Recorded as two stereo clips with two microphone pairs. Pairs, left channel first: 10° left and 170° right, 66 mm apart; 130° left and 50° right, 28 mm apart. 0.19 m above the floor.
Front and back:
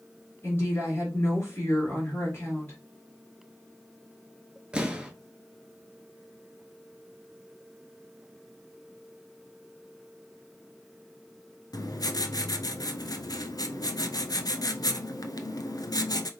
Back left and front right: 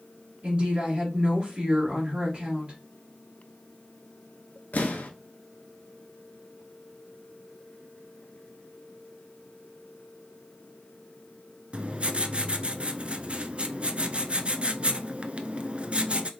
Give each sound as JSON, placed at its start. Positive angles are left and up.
{"t": 0.4, "sound": "a woman speaking", "azimuth_deg": -20, "distance_m": 1.9}
{"t": 4.7, "sound": "an explosion", "azimuth_deg": 115, "distance_m": 0.8}
{"t": 11.7, "sound": "writing", "azimuth_deg": 0, "distance_m": 0.5}